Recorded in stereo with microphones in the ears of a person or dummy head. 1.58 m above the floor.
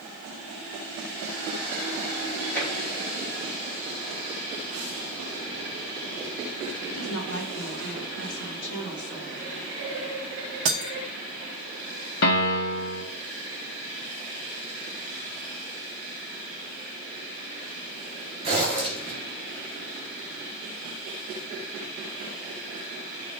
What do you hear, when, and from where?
2.5 s tapping: 15° left (ahead or behind), 3 m
6.9 s a woman speaking: 80° left, 1.9 m
10.7 s breaking glass: 20° right (ahead or behind), 0.9 m
12.2 s a piano: 50° left (ahead or behind), 1.2 m
18.4 s a zipper: 25° right (ahead or behind), 3.5 m